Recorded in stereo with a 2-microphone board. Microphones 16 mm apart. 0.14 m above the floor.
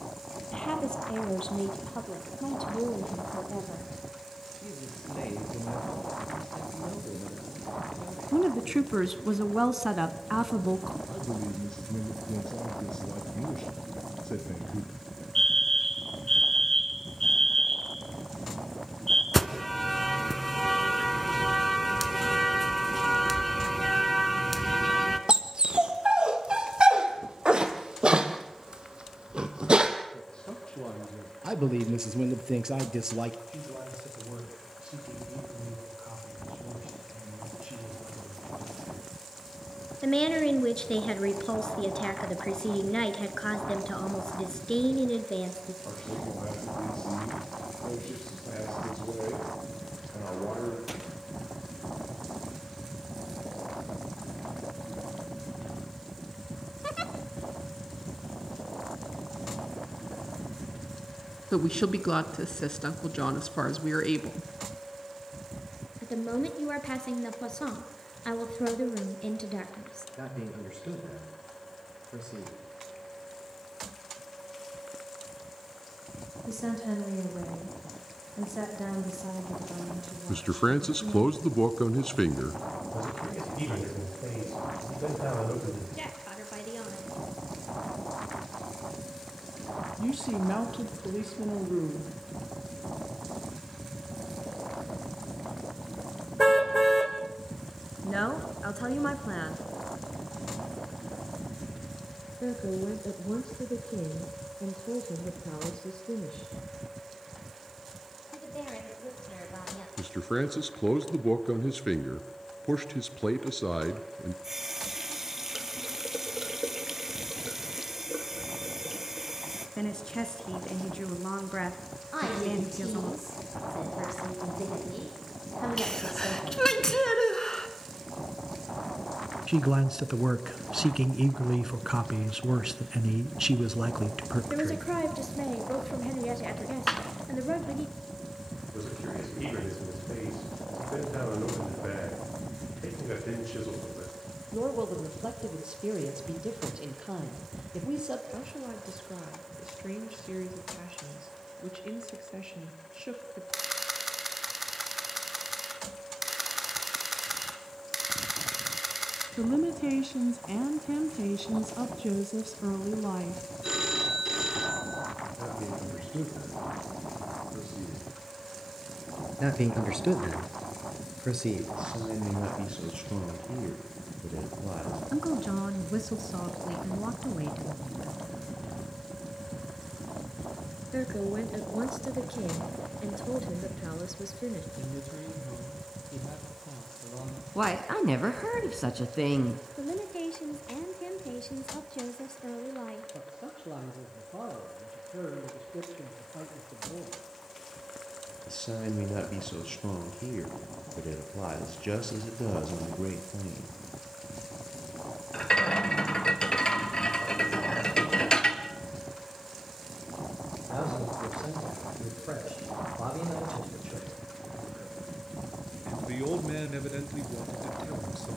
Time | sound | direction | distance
0.5 | a woman speaking | 60° left (ahead or behind) | 3 m
4.5 | a man speaking | 45° left (ahead or behind) | 3.5 m
8.3 | a woman speaking | 15° right (ahead or behind) | 1.4 m
11.1 | a man speaking | 35° left (ahead or behind) | 1.9 m
15.3 | a fire alarm | 35° left (ahead or behind) | 2.5 m
19.3 | an alarm | centre (ahead or behind) | 2.0 m
25.3 | a dog barking | 70° right (ahead or behind) | 2.5 m
30.1 | a man speaking | 60° left (ahead or behind) | 4.5 m
31.4 | a man speaking | 35° right (ahead or behind) | 2 m
33.5 | a man speaking | 80° right | 9 m
40.0 | a woman speaking | 45° left (ahead or behind) | 2 m
45.8 | a man speaking | 50° left (ahead or behind) | 6 m
50.9 | a gunshot | 5° right (ahead or behind) | 3.5 m
56.8 | a giggle | 30° left (ahead or behind) | 0.9 m
61.5 | a woman speaking | 40° left (ahead or behind) | 1.5 m
66.0 | a woman speaking | 45° left (ahead or behind) | 3 m
70.2 | a man speaking | 45° right (ahead or behind) | 8 m
76.5 | a woman speaking | 10° right (ahead or behind) | 6 m
80.3 | a man speaking | 25° left (ahead or behind) | 1.1 m
82.9 | a man speaking | 55° left (ahead or behind) | 7.5 m
86.0 | a woman speaking | 55° left (ahead or behind) | 4 m
90.0 | a woman speaking | 15° right (ahead or behind) | 4 m
96.4 | a car horn | 10° right (ahead or behind) | 5 m
98.0 | a woman speaking | 35° left (ahead or behind) | 2 m
102.4 | a woman speaking | 55° left (ahead or behind) | 2 m
108.3 | a woman speaking | 75° left (ahead or behind) | 6.5 m
110.0 | a man speaking | 10° left (ahead or behind) | 1.8 m
114.4 | a running tap | 25° right (ahead or behind) | 2 m
119.8 | a woman speaking | 40° left (ahead or behind) | 2 m
122.1 | a woman speaking | centre (ahead or behind) | 6.5 m
125.8 | a sneeze | 35° left (ahead or behind) | 1.7 m
129.5 | a man speaking | 30° right (ahead or behind) | 1.3 m
134.5 | a woman speaking | 5° left (ahead or behind) | 3 m
136.9 | a clap | 10° left (ahead or behind) | 1.8 m
138.7 | a man speaking | 5° left (ahead or behind) | 8.5 m
144.5 | a man speaking | 60° right (ahead or behind) | 4.5 m
148.3 | a woman speaking | 45° right (ahead or behind) | 3 m
153.5 | a camera shutter | 5° right (ahead or behind) | 3 m
159.4 | a woman speaking | 5° right (ahead or behind) | 1.2 m
163.6 | a phone ringing | 30° right (ahead or behind) | 1.6 m
165.4 | a man speaking | 60° right (ahead or behind) | 10 m
169.4 | a man speaking | 35° right (ahead or behind) | 2.5 m
171.7 | a man speaking | 65° right (ahead or behind) | 4 m
175.1 | a woman speaking | 5° left (ahead or behind) | 1.3 m
180.9 | a woman speaking | 25° right (ahead or behind) | 2 m
184.8 | a man speaking | 70° left (ahead or behind) | 4 m
187.6 | a woman speaking | centre (ahead or behind) | 1.4 m
189.8 | a woman speaking | 50° left (ahead or behind) | 2.5 m
193.1 | a man speaking | 55° right (ahead or behind) | 4 m
198.5 | a man speaking | 35° left (ahead or behind) | 3 m
205.3 | a rattle | 60° left (ahead or behind) | 2.5 m
210.7 | a man speaking | 70° right (ahead or behind) | 6.5 m
215.8 | a man speaking | 5° right (ahead or behind) | 2.5 m